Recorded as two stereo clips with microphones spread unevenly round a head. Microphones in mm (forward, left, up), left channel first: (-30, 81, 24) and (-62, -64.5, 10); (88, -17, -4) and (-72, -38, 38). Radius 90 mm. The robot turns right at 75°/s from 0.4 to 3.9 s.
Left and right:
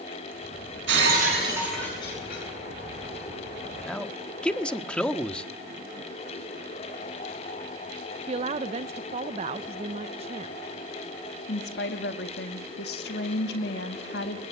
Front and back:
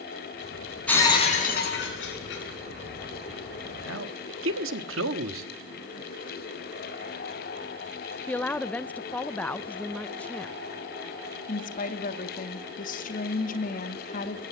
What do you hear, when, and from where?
0.9 s breaking glass: 75° right, 7.5 m; by 2.4 s 40° left, 7.5 m
3.9 s a man speaking: 160° left, 1.7 m
8.3 s a woman speaking: 60° right, 0.6 m
11.5 s a woman speaking: 45° left, 2.0 m